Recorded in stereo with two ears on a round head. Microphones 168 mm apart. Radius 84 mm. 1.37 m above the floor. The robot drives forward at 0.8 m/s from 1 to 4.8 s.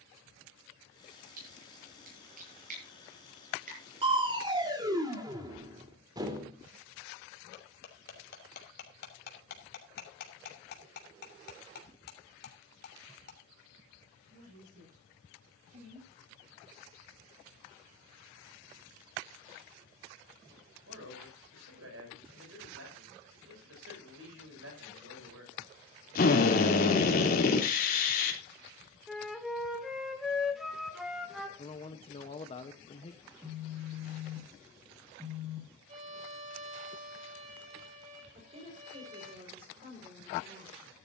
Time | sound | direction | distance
1.4 | a splash | 55° right (ahead or behind) | 8 m
4.0 | crushing | 30° right (ahead or behind) | 1.8 m
7.5 | cutlery clinking | 55° left (ahead or behind) | 3 m
14.3 | a woman speaking | 45° right (ahead or behind) | 10 m
20.9 | a man speaking | 80° right | 7.5 m
26.1 | a drill | 50° left (ahead or behind) | 3.5 m
29.1 | a flute | centre (ahead or behind) | 2 m
31.6 | a man speaking | 30° left (ahead or behind) | 1.1 m
33.2 | a phone buzzing | 10° right (ahead or behind) | 3 m
35.9 | a violin | 35° right (ahead or behind) | 3 m
38.4 | a woman speaking | 35° right (ahead or behind) | 5.5 m